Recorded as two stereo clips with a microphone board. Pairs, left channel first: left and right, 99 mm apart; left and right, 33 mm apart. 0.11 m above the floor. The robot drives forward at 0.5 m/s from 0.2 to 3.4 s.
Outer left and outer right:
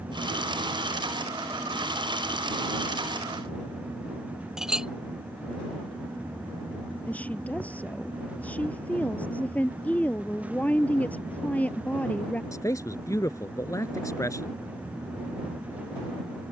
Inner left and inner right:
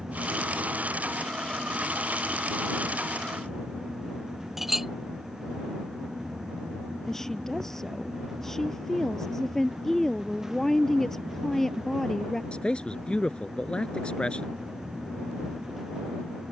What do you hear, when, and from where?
4.6 s a clink: 5° right (ahead or behind)
7.1 s a woman speaking: 15° left (ahead or behind)
12.5 s a man speaking: 30° left (ahead or behind)